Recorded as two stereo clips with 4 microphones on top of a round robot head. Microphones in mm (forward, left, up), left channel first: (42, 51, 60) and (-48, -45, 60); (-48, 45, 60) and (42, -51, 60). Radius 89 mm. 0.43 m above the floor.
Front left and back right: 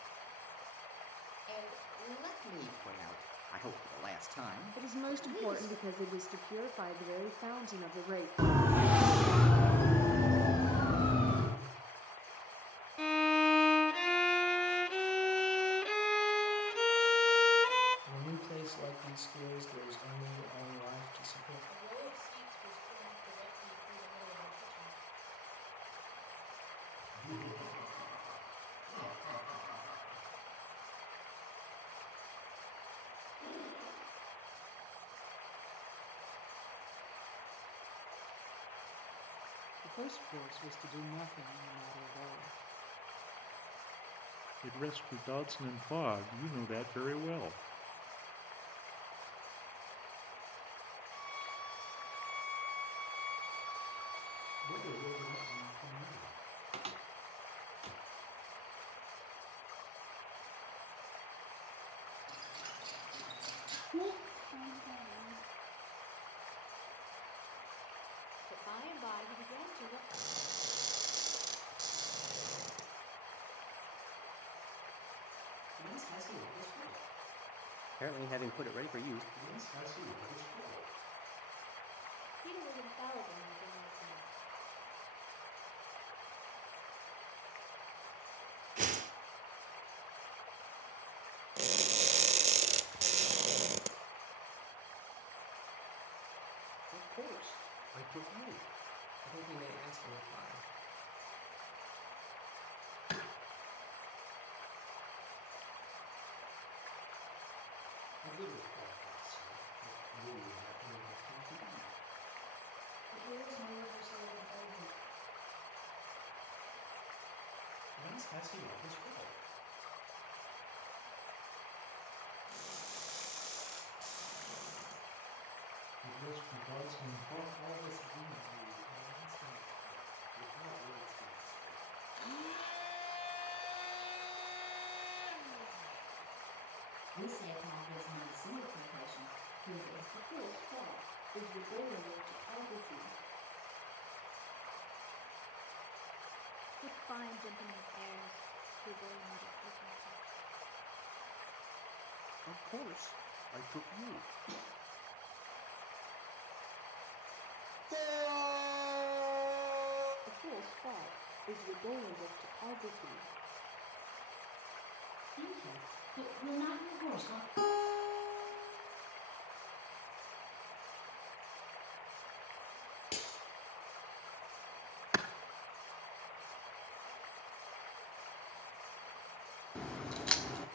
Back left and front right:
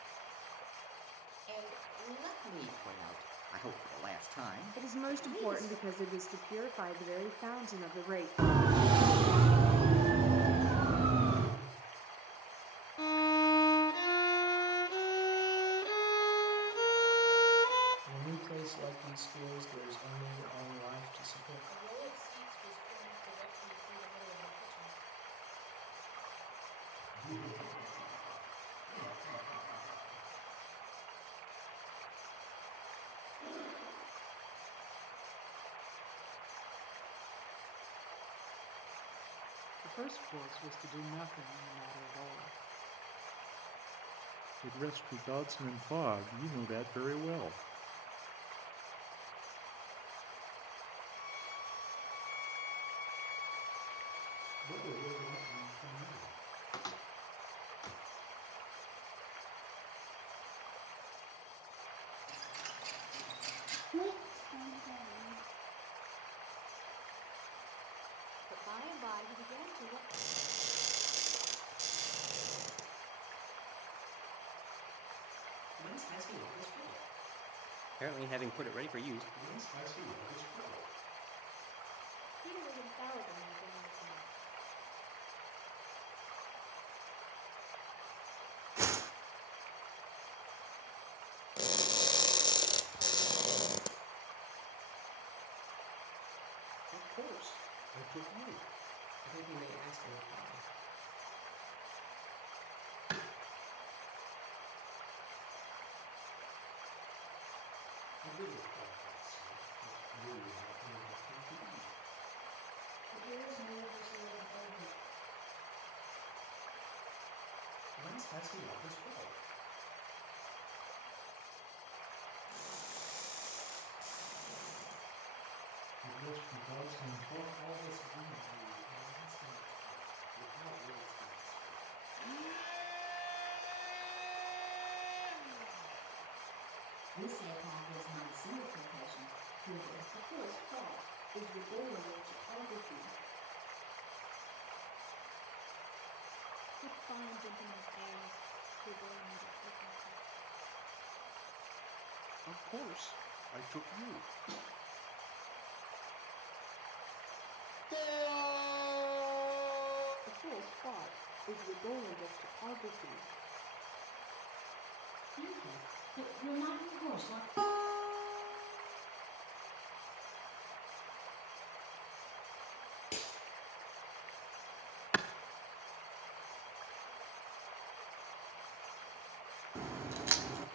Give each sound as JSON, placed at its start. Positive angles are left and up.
{"t": 1.5, "sound": "a man speaking", "azimuth_deg": 0, "distance_m": 3.5}
{"t": 4.8, "sound": "a woman speaking", "azimuth_deg": -100, "distance_m": 1.1}
{"t": 8.4, "sound": "a siren", "azimuth_deg": -95, "distance_m": 2.0}
{"t": 13.0, "sound": "a violin", "azimuth_deg": 130, "distance_m": 0.7}
{"t": 18.1, "sound": "a man speaking", "azimuth_deg": 0, "distance_m": 2.0}
{"t": 21.7, "sound": "a woman speaking", "azimuth_deg": -85, "distance_m": 3.0}
{"t": 27.0, "sound": "laughter", "azimuth_deg": 110, "distance_m": 9.5}
{"t": 33.4, "sound": "breathing", "azimuth_deg": 30, "distance_m": 3.5}
{"t": 39.8, "sound": "a woman speaking", "azimuth_deg": 55, "distance_m": 1.4}
{"t": 44.6, "sound": "a man speaking", "azimuth_deg": -25, "distance_m": 0.7}
{"t": 51.1, "sound": "a violin", "azimuth_deg": 130, "distance_m": 1.4}
{"t": 54.6, "sound": "a man speaking", "azimuth_deg": 60, "distance_m": 5.5}
{"t": 56.7, "sound": "a cupboard door", "azimuth_deg": -170, "distance_m": 0.8}
{"t": 62.3, "sound": "a squeak", "azimuth_deg": -75, "distance_m": 1.6}
{"t": 63.9, "sound": "a child speaking", "azimuth_deg": -100, "distance_m": 0.9}
{"t": 68.5, "sound": "a woman speaking", "azimuth_deg": 5, "distance_m": 1.4}
{"t": 70.1, "sound": "crushing", "azimuth_deg": -75, "distance_m": 1.6}
{"t": 75.8, "sound": "a man speaking", "azimuth_deg": -65, "distance_m": 4.5}
{"t": 78.0, "sound": "a man speaking", "azimuth_deg": 50, "distance_m": 0.7}
{"t": 79.3, "sound": "a man speaking", "azimuth_deg": -65, "distance_m": 4.5}
{"t": 82.4, "sound": "a woman speaking", "azimuth_deg": 85, "distance_m": 1.8}
{"t": 88.8, "sound": "a whoosh", "azimuth_deg": -115, "distance_m": 0.5}
{"t": 91.6, "sound": "crushing", "azimuth_deg": -170, "distance_m": 0.7}
{"t": 96.9, "sound": "a man speaking", "azimuth_deg": -55, "distance_m": 1.8}
{"t": 99.2, "sound": "a man speaking", "azimuth_deg": -45, "distance_m": 1.9}
{"t": 103.1, "sound": "a clap", "azimuth_deg": 5, "distance_m": 3.0}
{"t": 108.2, "sound": "a man speaking", "azimuth_deg": 100, "distance_m": 5.0}
{"t": 113.1, "sound": "a woman speaking", "azimuth_deg": 140, "distance_m": 8.5}
{"t": 118.0, "sound": "a man speaking", "azimuth_deg": 65, "distance_m": 3.0}
{"t": 122.5, "sound": "crushing", "azimuth_deg": 135, "distance_m": 5.5}
{"t": 126.0, "sound": "a man speaking", "azimuth_deg": 105, "distance_m": 4.5}
{"t": 127.5, "sound": "a man speaking", "azimuth_deg": -25, "distance_m": 7.5}
{"t": 132.2, "sound": "a blender", "azimuth_deg": 95, "distance_m": 1.2}
{"t": 137.2, "sound": "a woman speaking", "azimuth_deg": 0, "distance_m": 4.5}
{"t": 140.1, "sound": "a woman speaking", "azimuth_deg": -5, "distance_m": 7.5}
{"t": 146.8, "sound": "a woman speaking", "azimuth_deg": 125, "distance_m": 1.0}
{"t": 152.5, "sound": "a man speaking", "azimuth_deg": 35, "distance_m": 0.8}
{"t": 154.5, "sound": "a snare drum", "azimuth_deg": -90, "distance_m": 2.5}
{"t": 157.9, "sound": "a shout", "azimuth_deg": 175, "distance_m": 1.2}
{"t": 160.3, "sound": "a woman speaking", "azimuth_deg": -175, "distance_m": 1.3}
{"t": 165.4, "sound": "a woman speaking", "azimuth_deg": 85, "distance_m": 5.5}
{"t": 167.6, "sound": "a guitar", "azimuth_deg": 30, "distance_m": 3.0}
{"t": 173.1, "sound": "breaking glass", "azimuth_deg": 90, "distance_m": 2.5}
{"t": 175.1, "sound": "a clap", "azimuth_deg": -165, "distance_m": 1.1}
{"t": 179.8, "sound": "a crack", "azimuth_deg": -25, "distance_m": 1.4}